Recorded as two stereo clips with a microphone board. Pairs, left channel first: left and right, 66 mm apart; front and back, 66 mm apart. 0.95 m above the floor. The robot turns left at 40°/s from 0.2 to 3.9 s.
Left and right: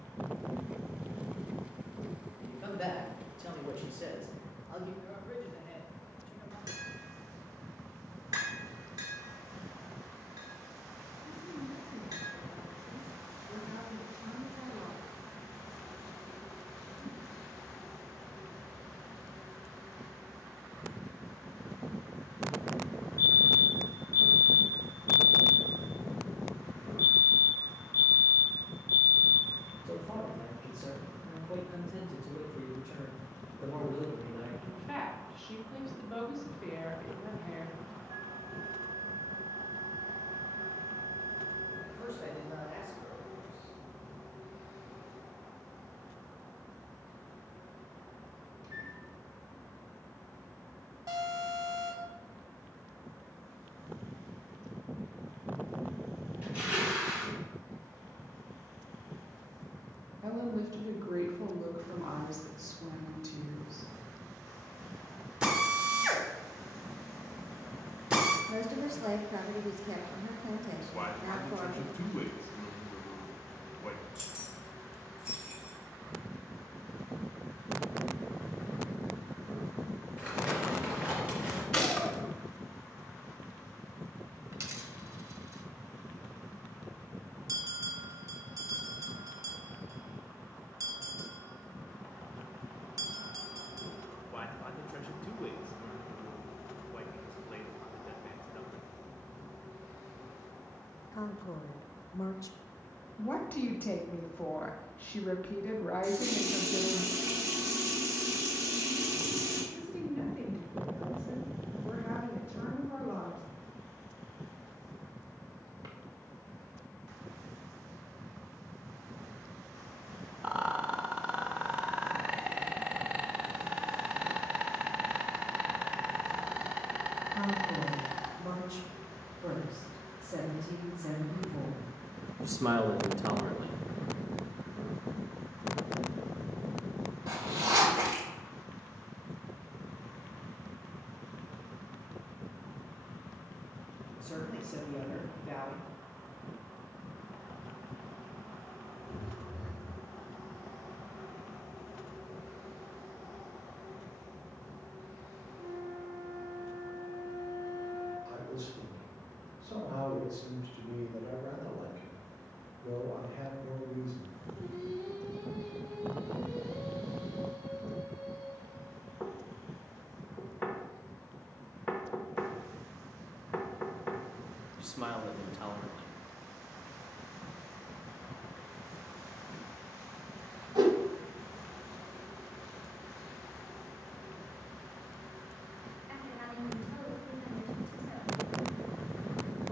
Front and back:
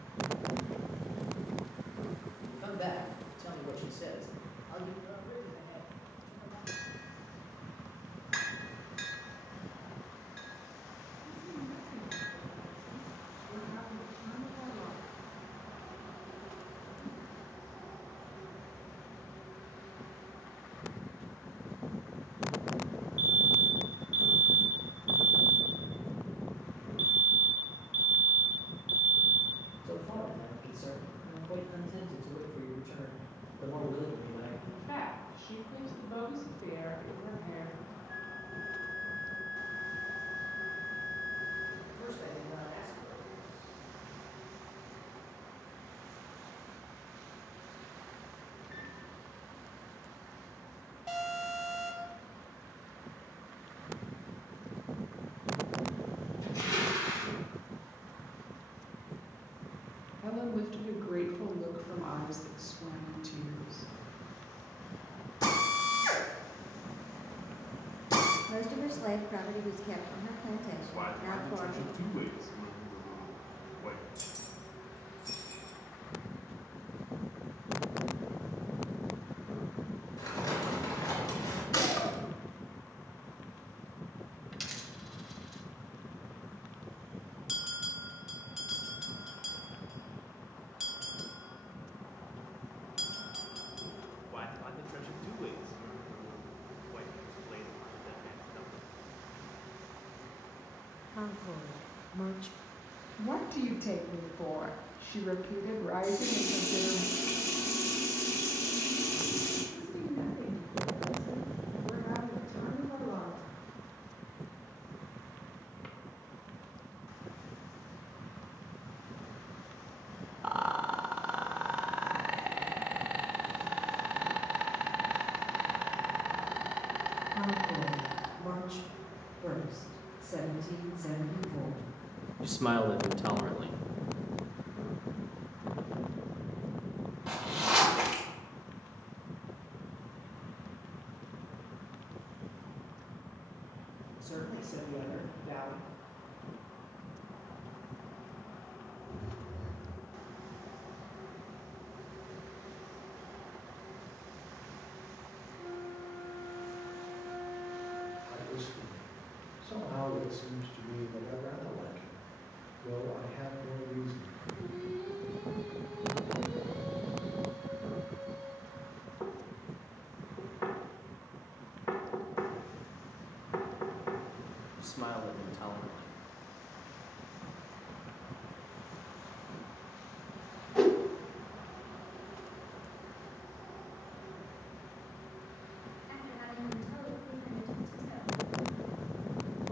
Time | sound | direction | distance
2.4 | a man speaking | 30° left | 2.5 m
5.0 | a man speaking | 15° left | 2.5 m
6.7 | tapping | 80° right | 3.5 m
11.2 | a woman speaking | 65° right | 1.9 m
17.0 | a thud | 40° right | 4 m
23.2 | a fire alarm | 110° right | 2 m
29.8 | a man speaking | 25° right | 2 m
34.6 | a woman speaking | straight ahead | 1.1 m
38.1 | a flute | 80° right | 3 m
41.8 | a man speaking | 40° right | 4 m
48.6 | a microwave | 95° right | 1.2 m
51.1 | an alarm | 100° right | 1.6 m
56.4 | crushing | 20° right | 3 m
60.2 | a woman speaking | 85° right | 1.8 m
65.4 | a drill | 15° right | 1.4 m
68.5 | a woman speaking | 55° right | 1.1 m
70.9 | a man speaking | 35° left | 1.2 m
74.2 | keys jangling | 10° right | 2.5 m
80.2 | crumpling | 20° right | 4 m
81.7 | a gunshot | 10° left | 1.3 m
84.5 | a dropped coin | 90° right | 1.0 m
87.5 | a bell | 100° right | 1.1 m
94.3 | a man speaking | 50° left | 0.9 m
101.1 | a woman speaking | 70° left | 0.6 m
103.2 | a woman speaking | 40° left | 1.1 m
106.0 | a running tap | 50° right | 1.5 m
109.7 | a woman speaking | 25° right | 3.5 m
115.8 | a drawer | 75° right | 1.0 m
120.4 | a rattle | 135° right | 0.6 m
127.3 | a woman speaking | 80° right | 1.8 m
132.4 | a man speaking | 100° right | 0.6 m
137.3 | a zipper | 100° right | 1.5 m
144.2 | a man speaking | 15° left | 2.5 m
149.1 | a phone buzzing | 15° right | 3 m
155.6 | a flute | 95° right | 1.3 m
158.2 | a man speaking | 75° right | 3 m
164.5 | singing | 100° right | 3.5 m
169.2 | knocking | 25° left | 1.0 m
174.8 | a man speaking | 15° right | 0.9 m
180.8 | a whoosh | 80° right | 0.7 m
186.1 | a woman speaking | 25° right | 4 m